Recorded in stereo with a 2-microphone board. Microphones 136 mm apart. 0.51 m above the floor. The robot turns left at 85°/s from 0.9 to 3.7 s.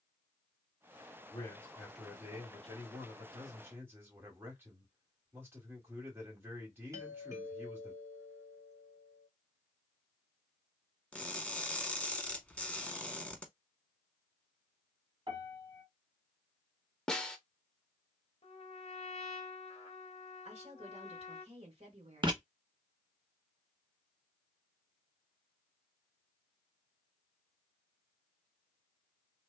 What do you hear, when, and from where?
1.3 s a man speaking: 50° left, 1.6 m; by 7.9 s 150° right, 1.6 m
6.9 s a doorbell: 20° right (ahead or behind), 1.3 m
11.1 s crushing: 10° left (ahead or behind), 0.7 m
15.3 s a piano: 40° right (ahead or behind), 1.6 m
17.1 s a snare drum: 5° left (ahead or behind), 0.7 m
18.4 s a trumpet: 50° left (ahead or behind), 0.6 m
20.4 s a woman speaking: 55° right (ahead or behind), 1.5 m
22.2 s writing: 35° right (ahead or behind), 0.6 m